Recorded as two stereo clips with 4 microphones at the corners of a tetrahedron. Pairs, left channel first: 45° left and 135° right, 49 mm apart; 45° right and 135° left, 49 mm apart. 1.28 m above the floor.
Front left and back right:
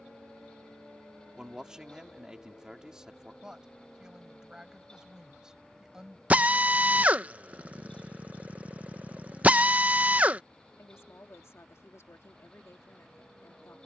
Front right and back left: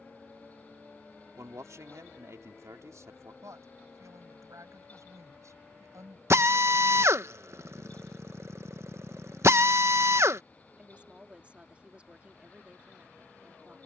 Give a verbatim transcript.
When watching him in eighteen thirty set for but, feeling the drag of his wings, the un- And in small words thought that he was working every day for nothing, and thought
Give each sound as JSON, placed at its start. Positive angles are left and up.
{"t": 1.4, "sound": "a man speaking", "azimuth_deg": 150}
{"t": 3.4, "sound": "a woman speaking", "azimuth_deg": 145}
{"t": 6.3, "sound": "a drill", "azimuth_deg": 165}
{"t": 10.8, "sound": "a woman speaking", "azimuth_deg": 70}